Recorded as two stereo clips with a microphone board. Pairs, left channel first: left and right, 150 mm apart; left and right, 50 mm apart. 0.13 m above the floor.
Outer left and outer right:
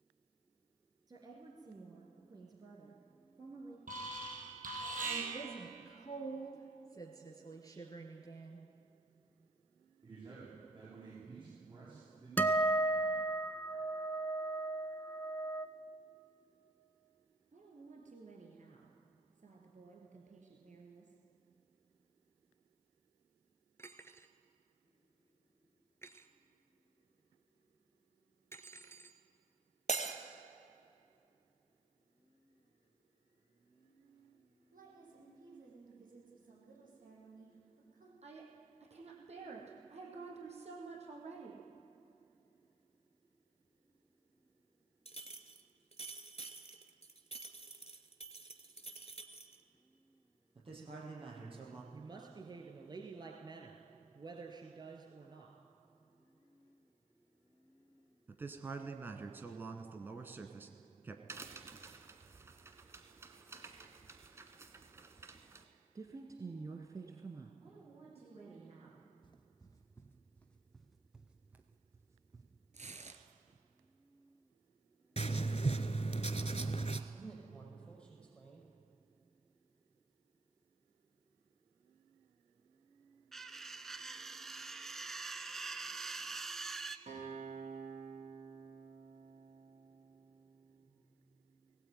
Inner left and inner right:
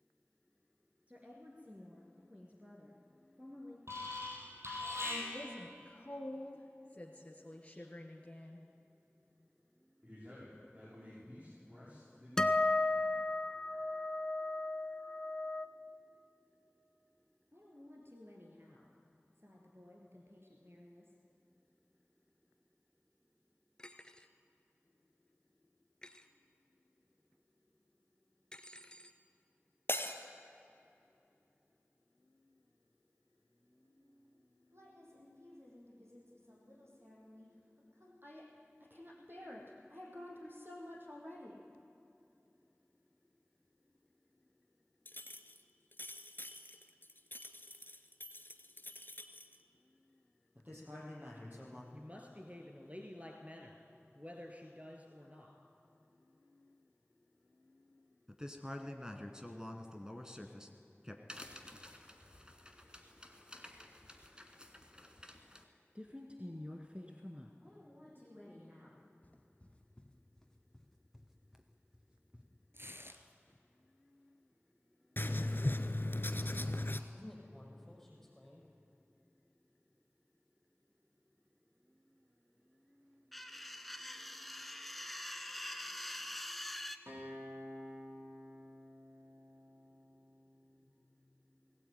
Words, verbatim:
Sir Edward Seymour, the Queen's brother, formerly... Isn't it cold? Said Cicely, shivering again. It is evident that when a beast rests the... I don't want to anyhow, sighed the boy with impatient weariness. But this hardly mattered so long. You must behave in a ladylike manner, whether she does or not. But this hardly mattered so long as the lower surface kept... Different in your fate from us. I don't want to anyhow. Isn't it wonderful, she exclaimed.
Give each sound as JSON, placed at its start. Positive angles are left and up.
{"t": 1.1, "sound": "a woman speaking", "side_deg": -30, "distance_m": 2.5}
{"t": 3.9, "sound": "an alarm", "side_deg": -70, "distance_m": 5.0}
{"t": 5.3, "sound": "a woman speaking", "side_deg": 25, "distance_m": 2.5}
{"t": 10.0, "sound": "a man speaking", "side_deg": -35, "distance_m": 8.5}
{"t": 12.4, "sound": "a guitar", "side_deg": 15, "distance_m": 0.9}
{"t": 17.5, "sound": "a woman speaking", "side_deg": -60, "distance_m": 3.0}
{"t": 23.8, "sound": "cutlery clinking", "side_deg": 20, "distance_m": 1.0}
{"t": 29.9, "sound": "breaking glass", "side_deg": 55, "distance_m": 1.6}
{"t": 34.7, "sound": "a woman speaking", "side_deg": -70, "distance_m": 7.0}
{"t": 38.2, "sound": "a woman speaking", "side_deg": -50, "distance_m": 5.0}
{"t": 45.0, "sound": "a clink", "side_deg": 50, "distance_m": 1.1}
{"t": 50.5, "sound": "a man speaking", "side_deg": -40, "distance_m": 5.0}
{"t": 51.9, "sound": "a woman speaking", "side_deg": -30, "distance_m": 1.9}
{"t": 58.3, "sound": "a man speaking", "side_deg": -15, "distance_m": 1.5}
{"t": 61.3, "sound": "a crack", "side_deg": -20, "distance_m": 1.5}
{"t": 66.0, "sound": "a woman speaking", "side_deg": -25, "distance_m": 1.3}
{"t": 67.6, "sound": "a woman speaking", "side_deg": -45, "distance_m": 8.5}
{"t": 69.2, "sound": "footsteps", "side_deg": 30, "distance_m": 2.0}
{"t": 72.7, "sound": "tearing paper", "side_deg": -55, "distance_m": 1.3}
{"t": 75.2, "sound": "writing", "side_deg": 50, "distance_m": 1.0}
{"t": 77.1, "sound": "a man speaking", "side_deg": 0, "distance_m": 5.5}
{"t": 83.3, "sound": "cutlery clinking", "side_deg": 5, "distance_m": 0.8}
{"t": 87.1, "sound": "a guitar", "side_deg": -55, "distance_m": 6.0}